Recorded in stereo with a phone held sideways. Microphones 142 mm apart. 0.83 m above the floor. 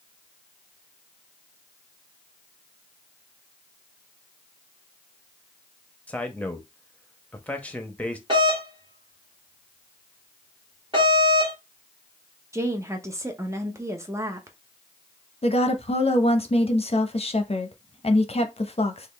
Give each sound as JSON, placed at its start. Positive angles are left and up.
{"t": 6.1, "sound": "a man speaking", "side_deg": 10, "distance_m": 0.7}
{"t": 8.3, "sound": "a doorbell", "side_deg": -35, "distance_m": 1.6}
{"t": 12.5, "sound": "a woman speaking", "side_deg": -20, "distance_m": 0.5}
{"t": 15.4, "sound": "a woman speaking", "side_deg": 45, "distance_m": 0.6}